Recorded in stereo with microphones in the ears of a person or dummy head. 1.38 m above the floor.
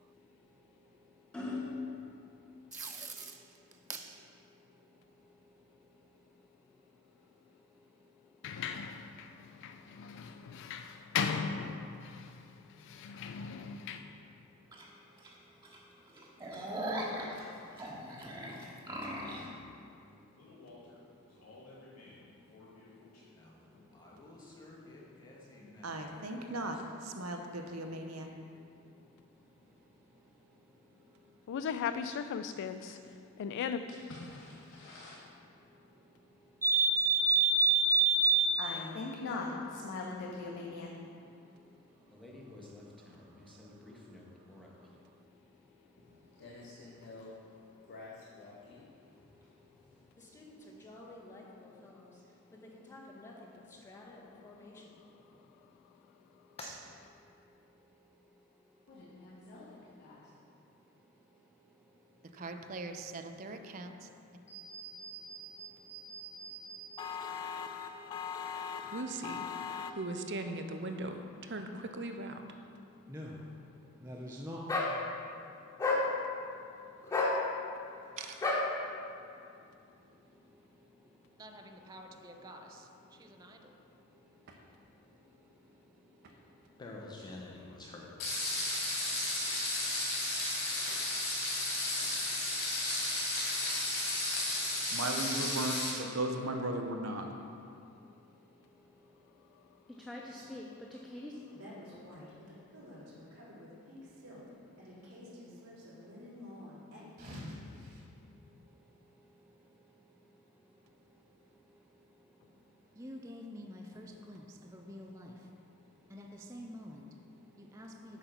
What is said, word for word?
I think not, smiled Bibliomania. It was a happy circumstance, and Anna... I think not, smiled Bibliomania. The lady who has left town makes out a brief note or upkeep. Denison Hill, Grass Rocky. The students are jolly, likable fellows, but they can talk of nothing but strata and formation. What did Mademoiselle think of that? The card players settled their accounts. Lucy, who was standing at the window, turned quickly round. No, that is not. Not having the power to be a goddess, she's an idol. Beryl's vanity was hurt. My limbs were burned, but those of my brother were not. He tried to speak, but to Katie's... That was why the pillows were covered with pink silk and encased in slips of linen lawn and... You gave me my first glimpse of a real life, and at the same moment, you asked me to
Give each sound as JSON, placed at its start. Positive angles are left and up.
{"t": 1.3, "sound": "hammering", "side_deg": 5, "distance_m": 1.3}
{"t": 2.7, "sound": "tape being pulled", "side_deg": -15, "distance_m": 0.6}
{"t": 8.4, "sound": "a sliding door", "side_deg": 70, "distance_m": 0.6}
{"t": 14.7, "sound": "chewing", "side_deg": -25, "distance_m": 1.4}
{"t": 20.4, "sound": "a man speaking", "side_deg": 80, "distance_m": 3.0}
{"t": 23.3, "sound": "a man speaking", "side_deg": 25, "distance_m": 1.9}
{"t": 25.8, "sound": "a woman speaking", "side_deg": -85, "distance_m": 1.0}
{"t": 31.5, "sound": "a woman speaking", "side_deg": 65, "distance_m": 0.5}
{"t": 33.9, "sound": "a splash", "side_deg": 65, "distance_m": 1.8}
{"t": 36.6, "sound": "a fire alarm", "side_deg": -15, "distance_m": 0.8}
{"t": 38.6, "sound": "a woman speaking", "side_deg": 60, "distance_m": 1.6}
{"t": 42.1, "sound": "a man speaking", "side_deg": 5, "distance_m": 1.6}
{"t": 46.0, "sound": "footsteps", "side_deg": 65, "distance_m": 3.5}
{"t": 50.2, "sound": "a woman speaking", "side_deg": 20, "distance_m": 1.7}
{"t": 56.6, "sound": "a clap", "side_deg": 30, "distance_m": 1.0}
{"t": 58.9, "sound": "a woman speaking", "side_deg": 55, "distance_m": 2.0}
{"t": 62.2, "sound": "a woman speaking", "side_deg": -45, "distance_m": 0.7}
{"t": 64.5, "sound": "an alarm clock", "side_deg": 25, "distance_m": 3.0}
{"t": 67.0, "sound": "a buzzer", "side_deg": 25, "distance_m": 0.5}
{"t": 68.9, "sound": "a woman speaking", "side_deg": -55, "distance_m": 0.7}
{"t": 73.1, "sound": "a man speaking", "side_deg": -15, "distance_m": 0.8}
{"t": 74.7, "sound": "a dog barking", "side_deg": 20, "distance_m": 1.5}
{"t": 78.2, "sound": "a camera shutter", "side_deg": -40, "distance_m": 0.8}
{"t": 81.4, "sound": "a woman speaking", "side_deg": -20, "distance_m": 0.9}
{"t": 84.5, "sound": "a drawer", "side_deg": -55, "distance_m": 0.8}
{"t": 86.8, "sound": "a man speaking", "side_deg": 20, "distance_m": 1.3}
{"t": 88.2, "sound": "frying", "side_deg": 70, "distance_m": 2.5}
{"t": 94.9, "sound": "a man speaking", "side_deg": -80, "distance_m": 0.8}
{"t": 99.9, "sound": "a woman speaking", "side_deg": 0, "distance_m": 0.6}
{"t": 101.5, "sound": "a woman speaking", "side_deg": -80, "distance_m": 4.0}
{"t": 107.2, "sound": "a thud", "side_deg": -50, "distance_m": 2.5}
{"t": 113.0, "sound": "a woman speaking", "side_deg": -15, "distance_m": 0.5}